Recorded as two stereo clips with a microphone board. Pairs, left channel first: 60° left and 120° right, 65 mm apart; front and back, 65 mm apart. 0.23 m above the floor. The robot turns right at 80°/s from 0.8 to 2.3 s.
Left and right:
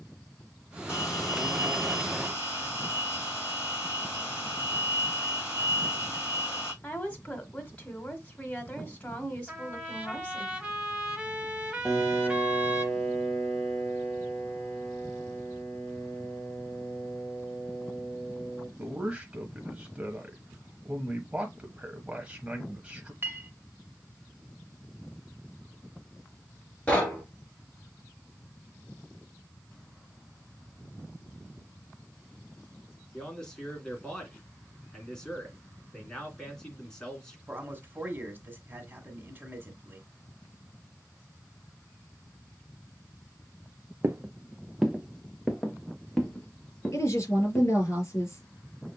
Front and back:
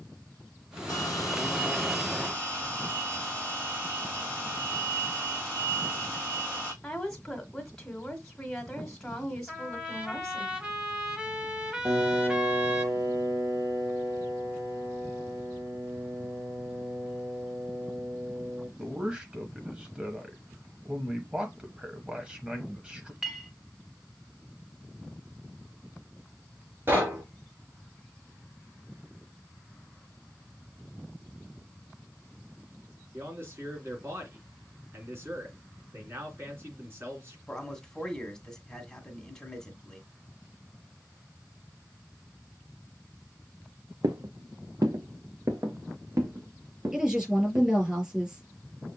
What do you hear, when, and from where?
0.9 s a bell: 5° left, 4.5 m; by 6.7 s 115° left, 4.5 m
6.8 s a woman speaking: 70° left, 1.3 m
9.5 s a trumpet: 145° right, 1.3 m
11.8 s a piano: 140° left, 1.5 m
18.8 s a man speaking: 140° right, 0.9 m
23.2 s a clink: 100° right, 1.2 m
26.9 s knocking: 130° left, 2.5 m
33.1 s a man speaking: 135° left, 2.5 m
37.5 s a man speaking: 75° right, 1.6 m
44.0 s footsteps: 175° right, 0.8 m; by 47.7 s 135° left, 3.5 m
46.9 s a woman speaking: 100° left, 3.5 m